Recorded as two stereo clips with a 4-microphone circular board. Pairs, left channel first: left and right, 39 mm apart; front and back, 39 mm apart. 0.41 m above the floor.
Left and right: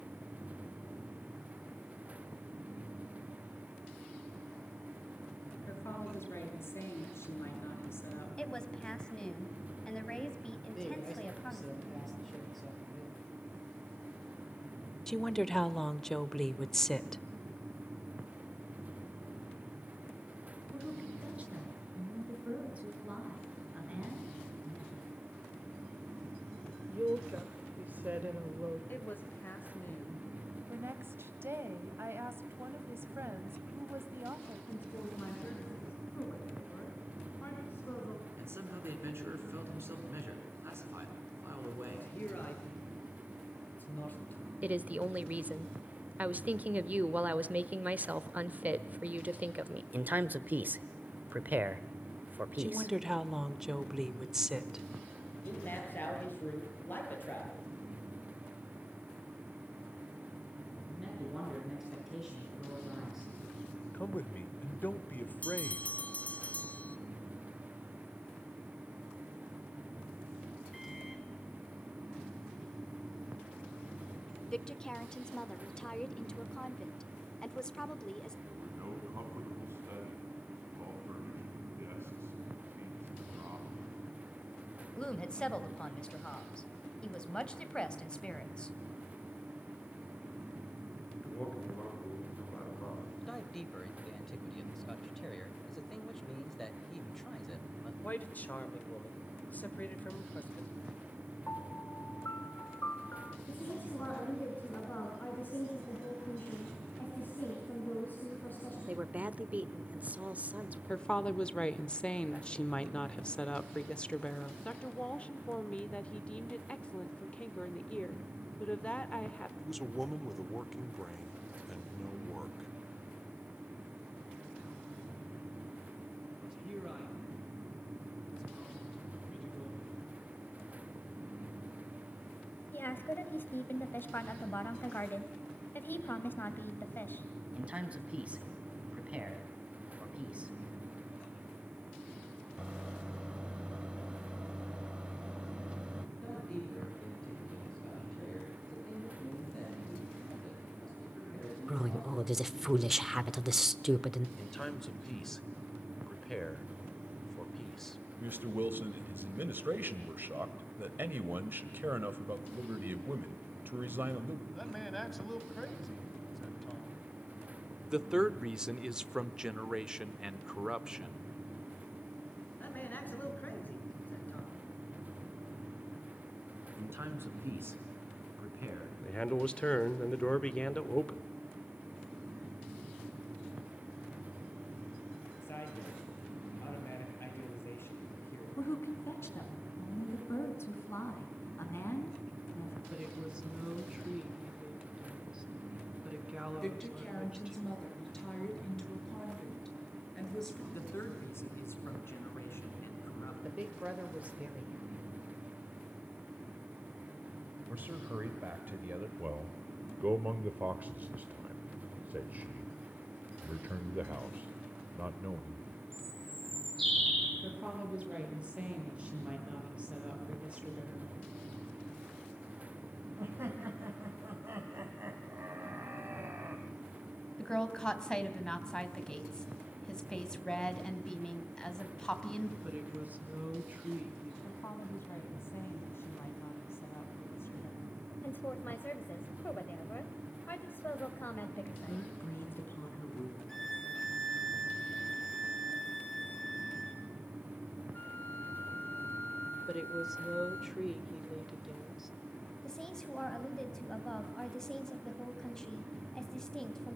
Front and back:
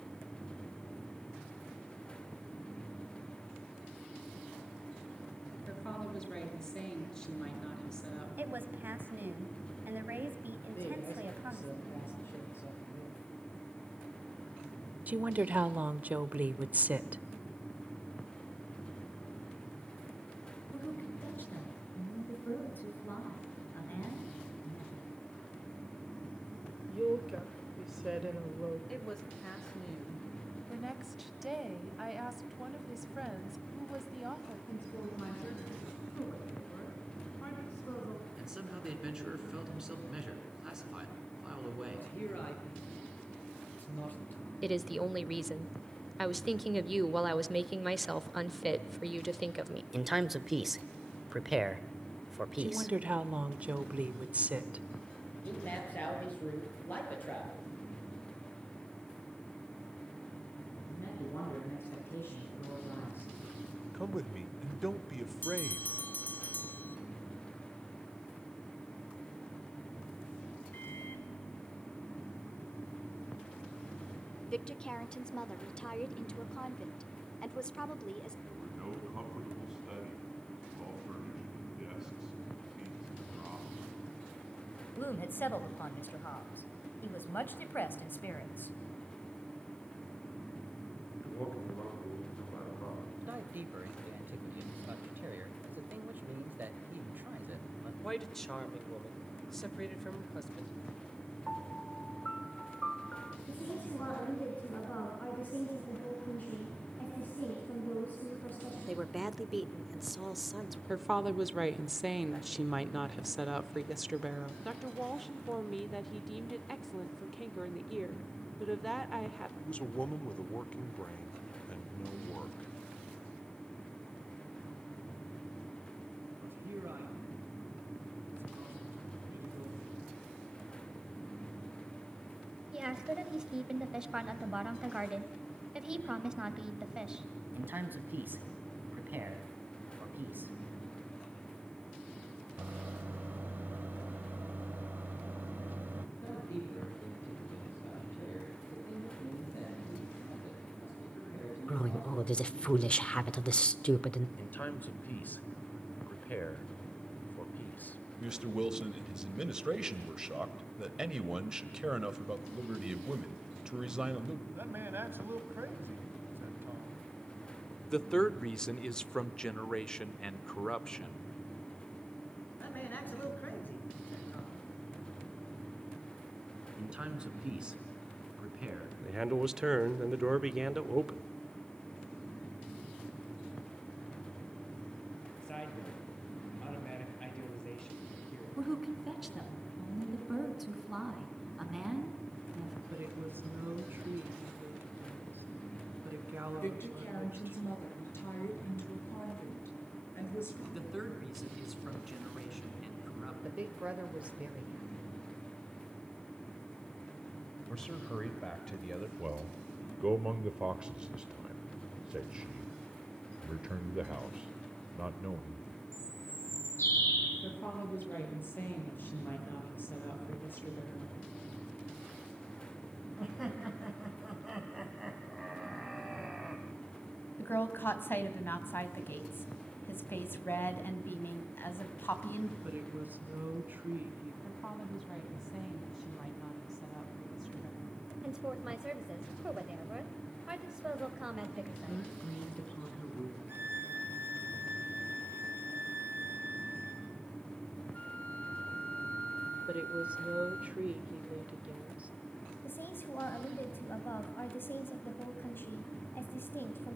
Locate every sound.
5.7 s a woman speaking: 70° left, 8 m
8.4 s a woman speaking: 155° left, 3 m
10.8 s a man speaking: 5° left, 8.5 m
15.1 s a woman speaking: 165° left, 1.0 m
20.7 s a woman speaking: 35° right, 7 m
26.9 s a woman speaking: 100° right, 1.5 m
28.9 s a woman speaking: 75° left, 2 m
30.7 s a woman speaking: 95° right, 2.5 m
34.7 s a woman speaking: 45° left, 5.5 m
38.4 s a man speaking: 105° right, 6 m
41.9 s a man speaking: 45° left, 7 m
44.6 s a woman speaking: 85° right, 1.1 m
49.9 s a man speaking: 95° right, 1.0 m
52.6 s a woman speaking: 160° right, 1.4 m
55.4 s a man speaking: 45° left, 7.5 m
60.9 s a man speaking: 10° right, 6 m
63.9 s a man speaking: 95° left, 1.1 m
65.4 s a bell: 35° left, 1.0 m
70.7 s a microwave: straight ahead, 3 m
74.5 s a woman speaking: 40° left, 0.8 m
78.5 s a man speaking: 100° right, 3.5 m
85.0 s a woman speaking: 25° left, 2 m
91.2 s a man speaking: 35° left, 7.5 m
93.2 s a man speaking: 170° left, 2.0 m
98.0 s a man speaking: 80° left, 1.8 m
101.5 s a piano: 70° left, 0.9 m
103.5 s a woman speaking: 45° left, 6 m
108.9 s a woman speaking: 90° right, 1.1 m
110.9 s a woman speaking: 105° left, 1.0 m
114.7 s a woman speaking: 85° left, 0.9 m
119.6 s a man speaking: 5° right, 0.8 m
126.4 s a man speaking: 160° right, 4.5 m
132.7 s a woman speaking: 115° left, 2.0 m
137.5 s a man speaking: 150° right, 4 m
142.6 s a microwave: 155° right, 1.4 m
146.2 s a man speaking: 15° left, 9.5 m
151.7 s a woman speaking: 20° right, 0.9 m
154.4 s a man speaking: 10° left, 1.6 m
158.2 s a man speaking: 110° right, 2 m
164.5 s a man speaking: 175° left, 3 m
167.9 s a man speaking: 40° right, 0.8 m
172.6 s a man speaking: 40° left, 5 m
176.8 s a man speaking: 110° right, 3.5 m
179.0 s a man speaking: 120° left, 1.2 m
185.4 s a man speaking: 65° left, 7 m
188.6 s a woman speaking: 95° left, 5 m
192.9 s a woman speaking: 155° right, 5 m
196.6 s a woman speaking: 10° left, 7.5 m
200.7 s a man speaking: 100° left, 4.5 m
203.4 s a woman speaking: 135° right, 1.6 m
207.7 s a man speaking: 70° right, 1.5 m
209.2 s a man speaking: 120° right, 1.1 m
215.9 s a bird: 5° left, 9.5 m
217.4 s a woman speaking: 30° right, 8.5 m
223.2 s laughter: 85° right, 3 m
227.4 s a woman speaking: 15° left, 3 m
232.6 s a woman speaking: 140° right, 3.5 m
234.4 s a woman speaking: 85° left, 2.5 m
238.2 s a woman speaking: 115° left, 1.6 m
241.7 s a woman speaking: 55° left, 6.5 m
243.5 s a violin: 170° left, 4 m
247.9 s a flute: 50° left, 1.3 m
249.7 s a woman speaking: 165° right, 0.9 m
252.6 s a woman speaking: 15° left, 2 m